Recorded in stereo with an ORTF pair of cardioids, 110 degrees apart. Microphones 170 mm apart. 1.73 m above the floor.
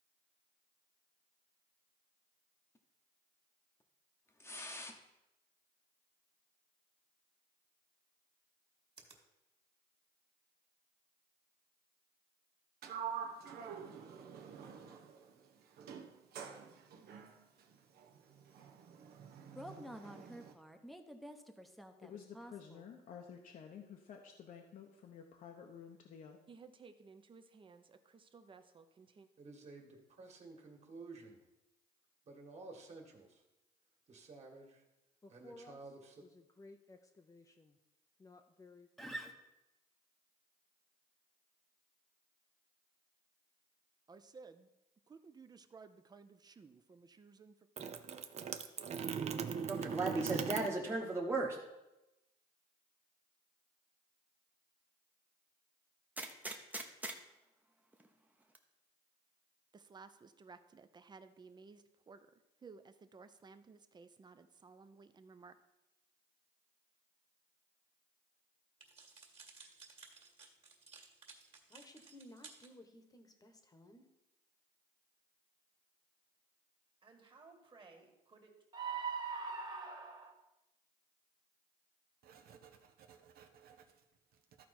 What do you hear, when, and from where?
2.8 s a splash: 15° left, 1.0 m
9.0 s a finger snap: 30° right, 2 m
12.8 s a sliding door: 70° right, 1.0 m
19.6 s a woman speaking: straight ahead, 0.9 m
22.0 s a woman speaking: 55° left, 0.9 m
26.5 s a woman speaking: 30° right, 0.8 m
29.4 s a man speaking: 40° right, 2 m
35.2 s a woman speaking: 20° left, 0.6 m
39.0 s a guitar: straight ahead, 1.0 m
44.1 s a man speaking: 25° right, 0.6 m
47.8 s dripping: 40° right, 0.6 m
49.7 s a man speaking: 15° right, 1.2 m
56.2 s a gunshot: 10° right, 0.8 m
59.7 s a woman speaking: 25° right, 0.7 m
68.8 s keys jangling: 35° right, 2 m
71.7 s a woman speaking: 20° left, 1.2 m
77.0 s a man speaking: 30° right, 1.9 m
78.7 s a scream: 25° right, 1.8 m
82.2 s writing: 65° right, 0.9 m